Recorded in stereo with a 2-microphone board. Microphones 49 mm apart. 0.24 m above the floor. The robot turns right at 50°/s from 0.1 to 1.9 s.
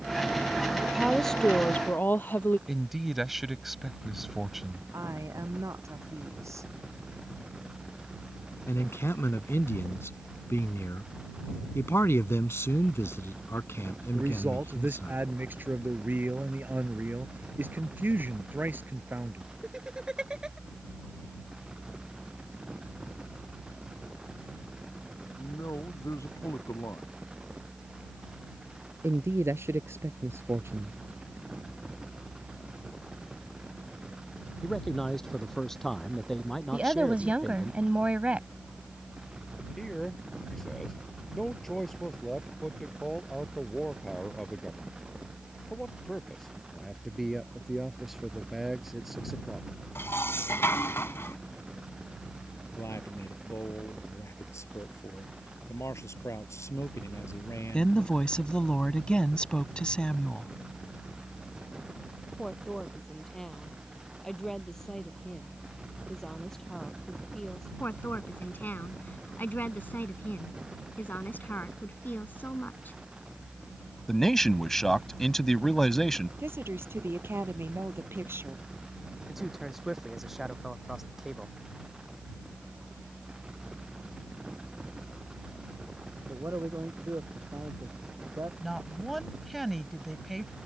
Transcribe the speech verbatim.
The palace doors were all heavily... Indeed, I should expect misfortune. I am not of these. An encampment of Indians being near, a party of them soon visited our camp and the result of this admixture of the real and the unreal is confusion thrice confounded. No, there's a pull at the line. Indeed, I should expect misfortune. He recognized for the first time that they might not share the other was younger opinion. And more erect. Here, he says, no choice was left but to call out the war power of the government. For what purpose? I have to be at the office for the bags at six o'clock. Glavin made a bold, rapid spurt for it, the marshal's crowd smoking him as he ran. Then the voice of the Lord again spoke to Samuel. Poor Thorpe is in town. I dread the sight of him. His honest heart would feel... Poor Thorpe is in town. I dread the sight of him. His honest heart would feel so much. The nation was shocked into the realization. Visitors to the academy know the picture. The two turned swiftly as a shadow fell across the table. But what are we going to do if the scientists suspect? Not one penny did they pay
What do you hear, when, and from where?
0.8 s a woman speaking: 10° right; by 2.6 s 40° left
2.7 s a man speaking: 5° right (ahead or behind)
4.9 s a woman speaking: 85° right
8.7 s a man speaking: 60° left (ahead or behind)
14.1 s a man speaking: 40° right (ahead or behind)
19.6 s laughter: 15° right (ahead or behind)
25.4 s a man speaking: 75° left (ahead or behind)
29.0 s a man speaking: 60° right (ahead or behind)
34.6 s a man speaking: 10° left (ahead or behind)
36.7 s a woman speaking: 25° right (ahead or behind)
39.8 s a man speaking: 5° left (ahead or behind)
46.7 s a man speaking: 5° right (ahead or behind)
50.0 s dishes clattering: 55° left (ahead or behind)
52.8 s a man speaking: 70° left (ahead or behind)
57.7 s a woman speaking: 20° left (ahead or behind)
62.4 s a woman speaking: 10° left (ahead or behind)
67.8 s a woman speaking: 40° left (ahead or behind)
74.1 s a man speaking: 10° left (ahead or behind)
76.4 s a woman speaking: 50° right (ahead or behind)
79.3 s a man speaking: 5° right (ahead or behind)
86.3 s a man speaking: 65° right (ahead or behind)
88.6 s a woman speaking: 5° right (ahead or behind)